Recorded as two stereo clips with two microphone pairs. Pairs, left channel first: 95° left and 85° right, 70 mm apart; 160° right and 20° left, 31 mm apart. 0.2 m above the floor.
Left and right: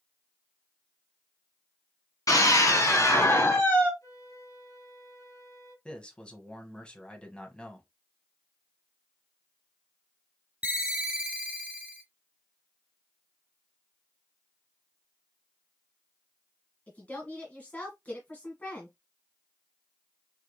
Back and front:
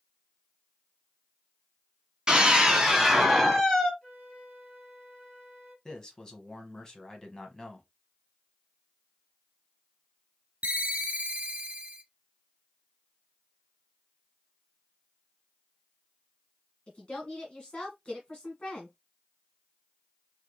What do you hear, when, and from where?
2.3 s a scream: 80° left, 2.5 m; by 3.9 s 145° left, 1.7 m
4.0 s a flute: 130° left, 2.0 m
5.8 s a man speaking: 155° left, 1.1 m
10.6 s a ringtone: 15° right, 1.2 m
16.9 s a woman speaking: 155° left, 1.5 m